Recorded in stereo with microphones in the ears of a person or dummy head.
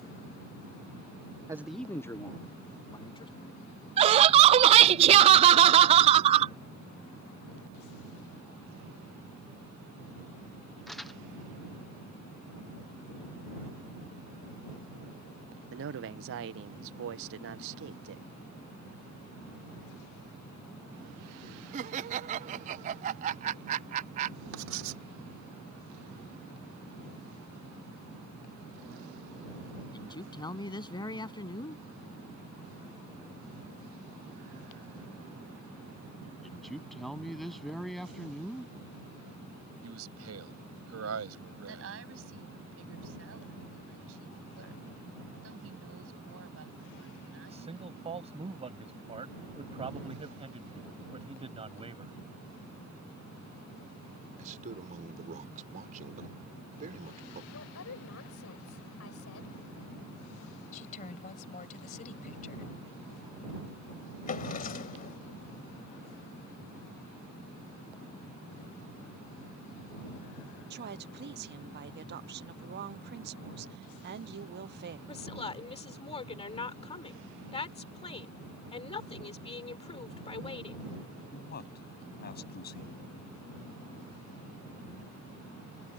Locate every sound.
1.5 s a man speaking: 15° right (ahead or behind); by 3.7 s 30° left (ahead or behind)
4.0 s laughter: 35° right (ahead or behind)
10.9 s crumpling: 5° left (ahead or behind)
15.7 s a man speaking: 60° right (ahead or behind)
21.7 s laughter: 40° right (ahead or behind)
24.5 s writing: 70° right (ahead or behind)
29.9 s a man speaking: 25° left (ahead or behind)
36.4 s a man speaking: centre (ahead or behind)
39.8 s a man speaking: 85° right
41.6 s a woman speaking: 75° right (ahead or behind)
47.5 s a man speaking: 25° right (ahead or behind)
54.4 s a man speaking: 45° right (ahead or behind)
57.5 s a woman speaking: 85° left
60.7 s a woman speaking: 40° left (ahead or behind)
64.3 s a drawer: 45° left (ahead or behind)
70.7 s a woman speaking: 50° right (ahead or behind)
75.1 s a woman speaking: 30° left (ahead or behind)
81.3 s a man speaking: 55° left (ahead or behind)